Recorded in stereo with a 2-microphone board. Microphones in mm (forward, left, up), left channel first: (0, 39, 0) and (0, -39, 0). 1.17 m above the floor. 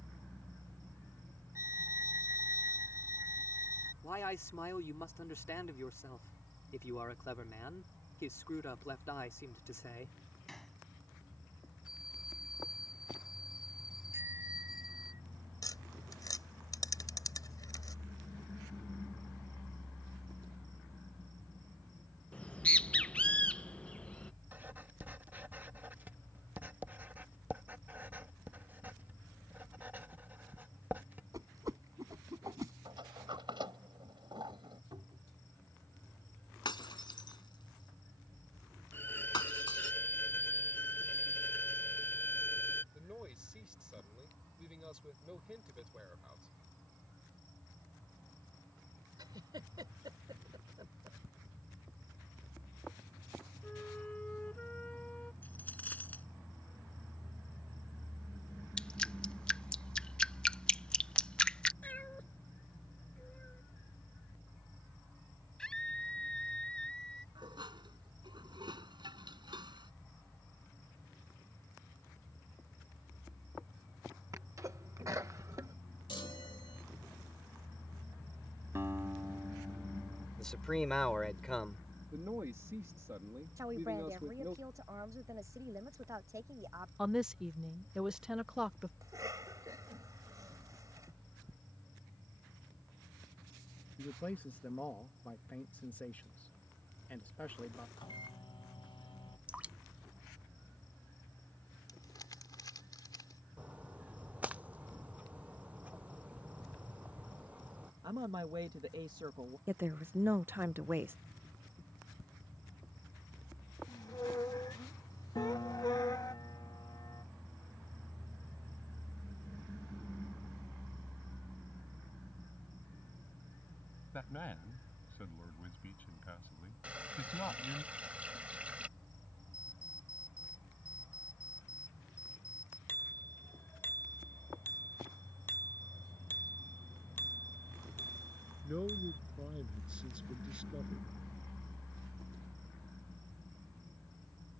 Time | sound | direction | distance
1.6 | a violin | 35° right (ahead or behind) | ?
4.0 | a man speaking | 35° left (ahead or behind) | ?
10.5 | a gunshot | 5° left (ahead or behind) | ?
11.8 | a violin | 5° right (ahead or behind) | ?
14.1 | a bicycle bell | 30° right (ahead or behind) | ?
15.6 | tapping | 50° left (ahead or behind) | ?
22.3 | a bird | 15° left (ahead or behind) | ?
24.5 | writing | 25° right (ahead or behind) | ?
31.3 | a whoosh | 45° right (ahead or behind) | ?
32.9 | a sliding door | 75° right (ahead or behind) | ?
34.9 | a cupboard door | 75° right (ahead or behind) | ?
36.6 | breaking glass | 65° left (ahead or behind) | ?
38.9 | a violin | 25° left (ahead or behind) | ?
42.9 | a man speaking | 10° right (ahead or behind) | ?
49.2 | a giggle | 60° right (ahead or behind) | ?
53.6 | a flute | 15° left (ahead or behind) | ?
55.4 | a dropped coin | 20° left (ahead or behind) | ?
58.8 | dripping | 10° left (ahead or behind) | ?
61.8 | a cat meowing | 20° left (ahead or behind) | ?
65.6 | a scream | 10° left (ahead or behind) | ?
67.3 | dishes clattering | 70° right (ahead or behind) | ?
74.3 | a sneeze | 40° right (ahead or behind) | ?
76.1 | a chime | 80° left | ?
78.8 | a guitar | 35° right (ahead or behind) | ?
80.4 | a man speaking | 5° left (ahead or behind) | ?
82.1 | a man speaking | 35° right (ahead or behind) | ?
83.6 | a woman speaking | 40° right (ahead or behind) | ?
87.0 | a woman speaking | 10° right (ahead or behind) | ?
89.0 | a cough | 45° right (ahead or behind) | ?
94.0 | a man speaking | 20° left (ahead or behind) | ?
98.0 | a microwave | 80° left | ?
99.5 | dripping | 15° right (ahead or behind) | ?
101.9 | crumpling | 55° left (ahead or behind) | ?
103.6 | a splash | 20° right (ahead or behind) | ?
108.0 | a man speaking | 65° right (ahead or behind) | ?
109.7 | a woman speaking | 30° right (ahead or behind) | ?
113.9 | a squeak | 50° left (ahead or behind) | ?
115.3 | a piano | 65° left (ahead or behind) | ?
124.1 | a man speaking | 20° left (ahead or behind) | ?
126.8 | a running tap | 15° right (ahead or behind) | ?
129.5 | an alarm clock | 15° right (ahead or behind) | ?
132.9 | a bicycle bell | 30° left (ahead or behind) | ?
138.6 | a man speaking | 15° right (ahead or behind) | ?